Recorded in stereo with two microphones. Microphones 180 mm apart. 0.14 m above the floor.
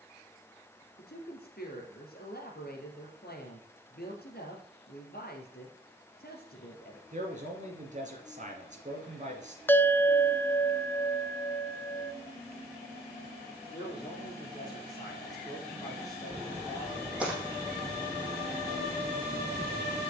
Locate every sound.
1.0 s a woman speaking: 60° left (ahead or behind), 3 m
7.1 s a man speaking: 45° right (ahead or behind), 3 m
9.7 s a bell: 10° left (ahead or behind), 0.5 m
13.7 s a man speaking: 20° left (ahead or behind), 4.5 m
16.3 s a splash: 5° right (ahead or behind), 5.5 m